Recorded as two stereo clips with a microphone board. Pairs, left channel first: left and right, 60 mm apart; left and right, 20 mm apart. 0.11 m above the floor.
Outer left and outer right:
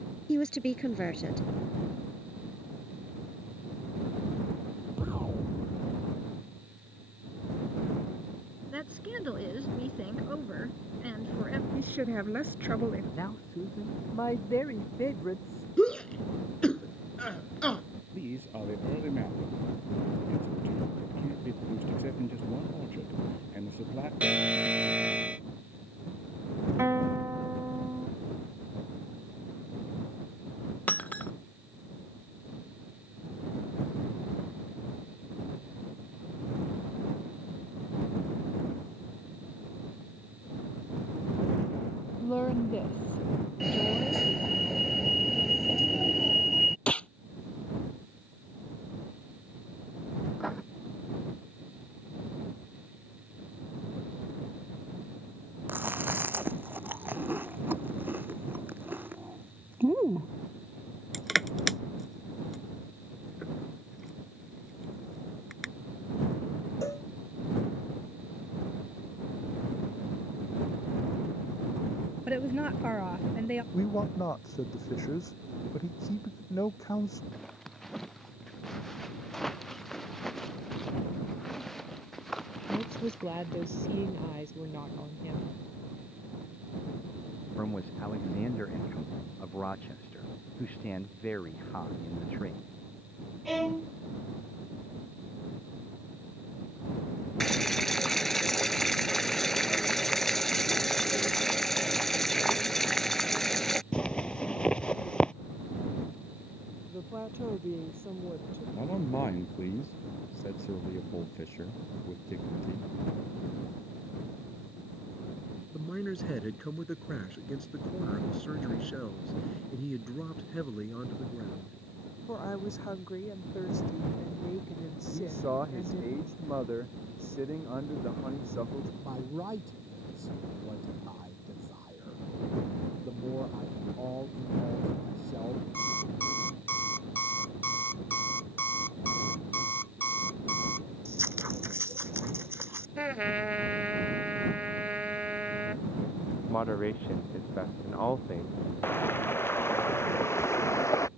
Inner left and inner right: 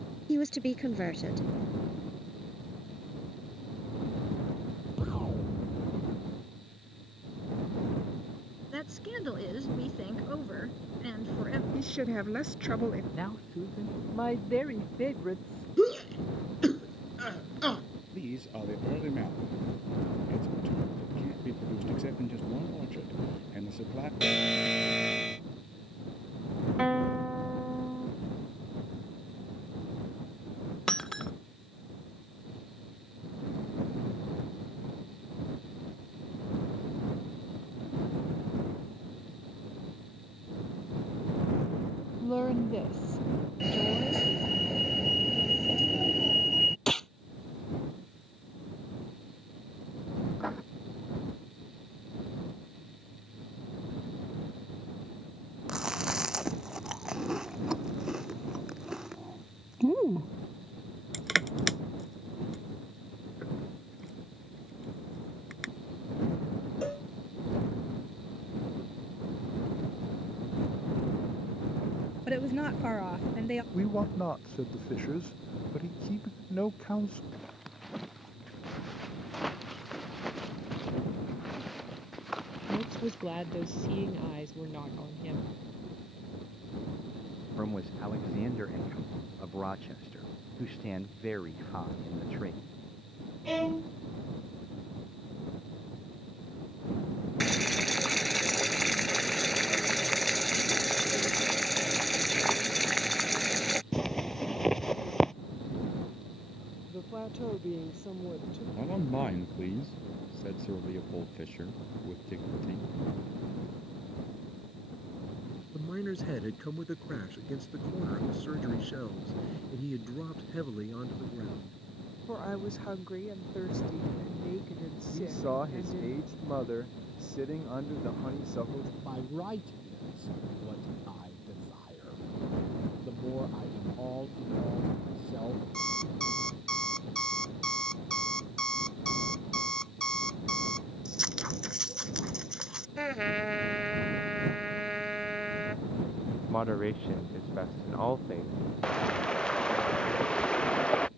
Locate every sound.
0.3 s a woman speaking: 15° left (ahead or behind)
5.0 s an explosion: 35° right (ahead or behind)
8.7 s a woman speaking: 25° right (ahead or behind)
11.7 s a woman speaking: 35° right (ahead or behind)
13.1 s a man speaking: 50° left (ahead or behind)
15.8 s a shout: 15° left (ahead or behind)
18.1 s a man speaking: 35° right (ahead or behind)
24.2 s a buzzer: 20° right (ahead or behind)
26.8 s a guitar: 45° right (ahead or behind)
30.9 s breaking glass: 25° left (ahead or behind)
42.2 s a woman speaking: 25° left (ahead or behind)
43.6 s a fire alarm: centre (ahead or behind)
46.9 s a gunshot: 20° left (ahead or behind)
50.4 s writing: centre (ahead or behind)
55.7 s chewing: 35° right (ahead or behind)
61.1 s crushing: centre (ahead or behind)
66.8 s a cowbell: 55° left (ahead or behind)
72.3 s a woman speaking: 25° right (ahead or behind)
73.7 s a man speaking: 75° left (ahead or behind)
77.3 s a zipper: 5° left (ahead or behind)
82.7 s a woman speaking: 50° right (ahead or behind)
87.6 s a man speaking: 25° left (ahead or behind)
93.5 s a violin: centre (ahead or behind)
97.4 s boiling: 5° left (ahead or behind)
103.9 s a zipper: 15° left (ahead or behind)
106.9 s a woman speaking: 40° right (ahead or behind)
108.8 s a man speaking: 50° left (ahead or behind)
115.7 s a man speaking: 10° left (ahead or behind)
122.3 s a woman speaking: 60° left (ahead or behind)
125.1 s a man speaking: 45° right (ahead or behind)
129.0 s a man speaking: 65° right (ahead or behind)
135.7 s an alarm clock: 35° left (ahead or behind)
141.1 s scissors: 45° right (ahead or behind)
143.0 s a trumpet: 25° right (ahead or behind)
146.5 s a man speaking: 30° left (ahead or behind)
148.8 s footsteps: 40° left (ahead or behind); by 151.1 s 60° left (ahead or behind)